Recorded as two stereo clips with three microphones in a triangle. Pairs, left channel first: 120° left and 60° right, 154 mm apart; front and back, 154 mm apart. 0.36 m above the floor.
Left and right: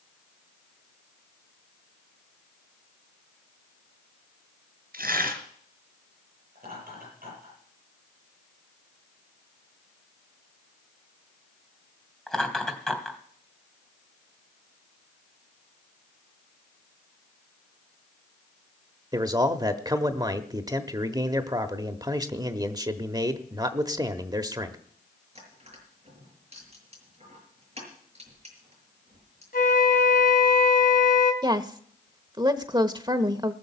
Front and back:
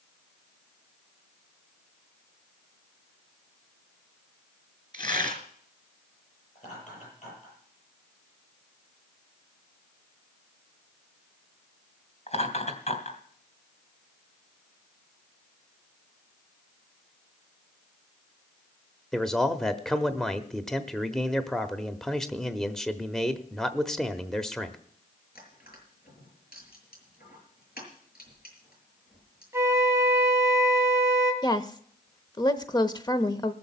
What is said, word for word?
They resolved that, come what might, the attempt to regain their property and punish the Indians should be made, notwithstanding their strength. Yes, the lids closed firmly. Oh,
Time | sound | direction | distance
4.9 | tearing paper | 60° right | 2.5 m
6.5 | laughter | 40° right | 9 m
12.3 | laughter | 35° left | 2.5 m
19.1 | a man speaking | 85° right | 1.0 m
25.4 | crushing | 15° right | 6.5 m
29.5 | a flute | 110° left | 2 m
31.4 | a woman speaking | 30° right | 0.9 m